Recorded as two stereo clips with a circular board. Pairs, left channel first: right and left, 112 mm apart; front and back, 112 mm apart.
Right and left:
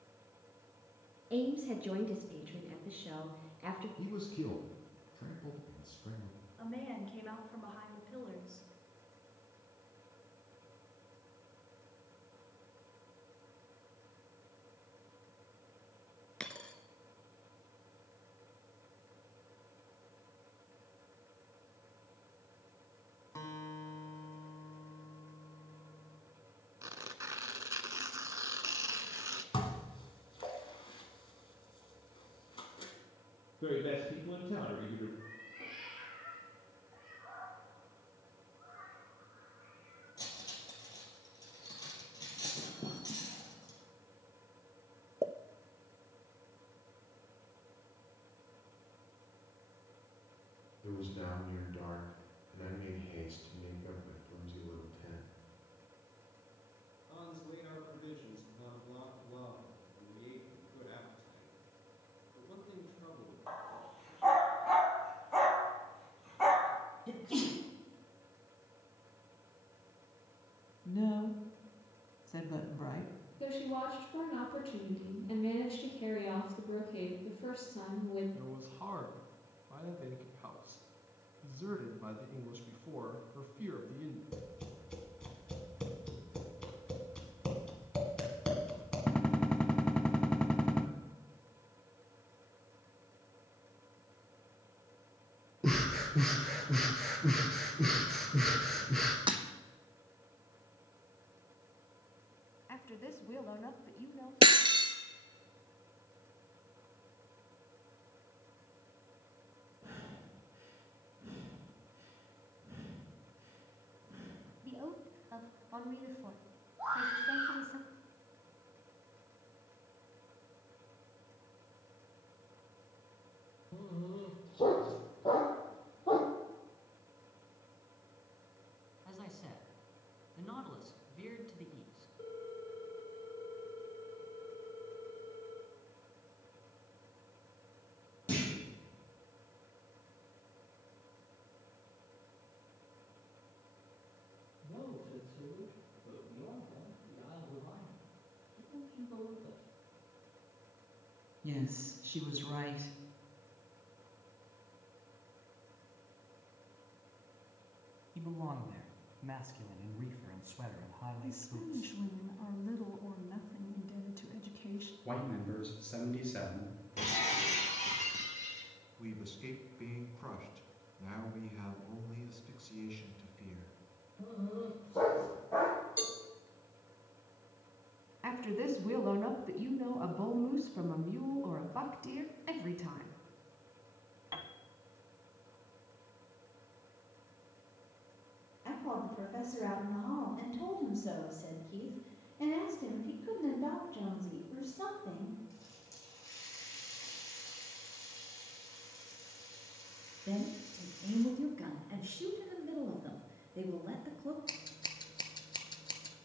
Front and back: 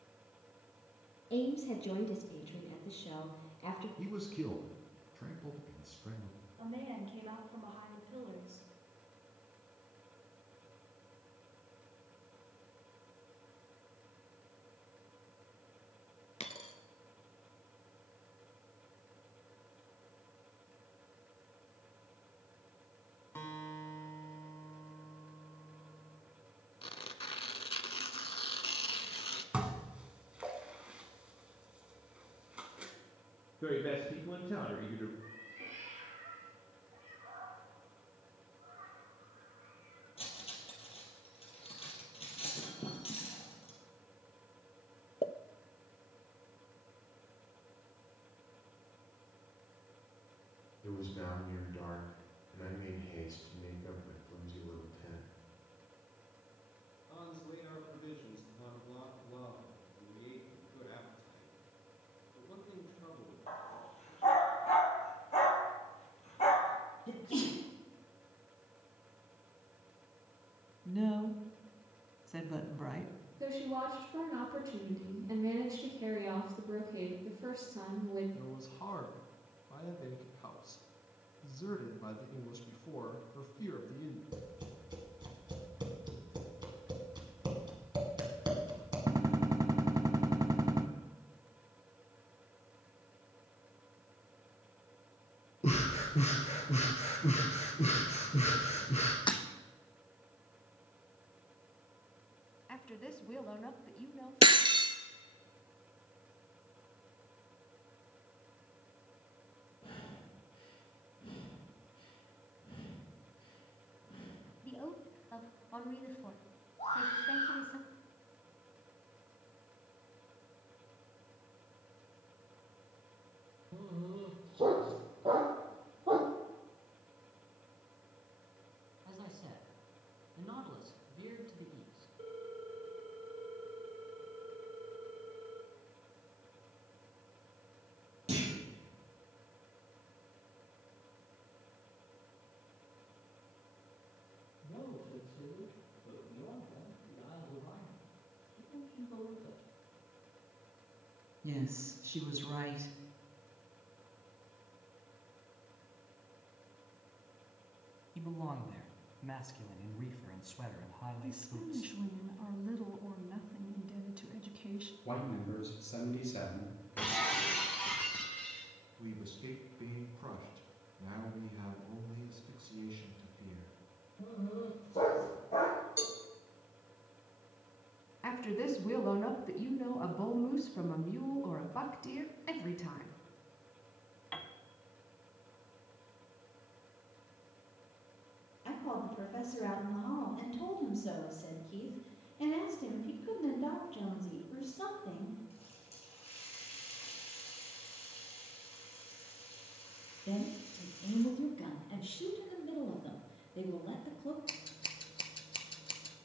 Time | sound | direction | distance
1.3 | a woman speaking | 15° left | 2.5 m
4.0 | a man speaking | 90° right | 1.3 m
6.6 | a woman speaking | 170° right | 2.5 m
16.4 | a dropped coin | 10° right | 0.9 m
23.4 | a guitar | 50° right | 1.5 m
26.8 | tearing paper | 30° left | 0.6 m
29.5 | dishes clattering | 105° right | 1.3 m
33.6 | a man speaking | 70° right | 2 m
35.2 | a cat meowing | 175° left | 3 m
40.2 | cutlery clinking | 35° right | 3 m
45.2 | a pop | 30° left | 0.7 m
50.8 | a man speaking | 55° right | 5 m
57.1 | a man speaking | 45° right | 3.5 m
63.5 | a dog barking | straight ahead | 1.8 m
67.1 | a sneeze | 5° right | 6.5 m
70.8 | a woman speaking | 95° right | 1.1 m
73.4 | a woman speaking | 125° right | 3 m
78.3 | a man speaking | 25° left | 1.6 m
84.3 | tapping | 170° right | 2 m
89.1 | a gunshot | 165° right | 0.6 m
95.6 | breathing | 5° right | 2 m
99.3 | breaking glass | 45° left | 1.2 m
102.7 | a woman speaking | 70° right | 1.0 m
104.4 | breaking glass | 135° left | 0.7 m
109.8 | breathing | 25° left | 1.8 m
114.6 | a woman speaking | 55° left | 1.1 m
116.8 | a scream | 10° left | 7 m
123.7 | a dog barking | 135° right | 1.8 m
129.1 | a man speaking | 175° right | 1.5 m
132.2 | a ringtone | 150° right | 2.0 m
138.3 | a clunk | 165° right | 6.5 m
144.6 | a man speaking | 30° right | 6 m
151.4 | a woman speaking | 140° left | 1.3 m
158.2 | a man speaking | 85° left | 1.0 m
161.2 | a woman speaking | 120° right | 1.0 m
165.1 | a man speaking | 10° right | 4 m
167.0 | breaking glass | 75° right | 3 m
169.0 | a man speaking | straight behind | 2 m
174.2 | a dog barking | 20° right | 5 m
176.0 | a cowbell | 145° left | 1.2 m
178.2 | a woman speaking | 40° left | 1.4 m
184.3 | a piano | 75° left | 0.9 m
188.7 | a woman speaking | 25° right | 4.5 m
195.5 | a running tap | 30° right | 2.5 m
200.3 | a woman speaking | 25° left | 2.5 m
204.5 | scissors | 40° right | 1.0 m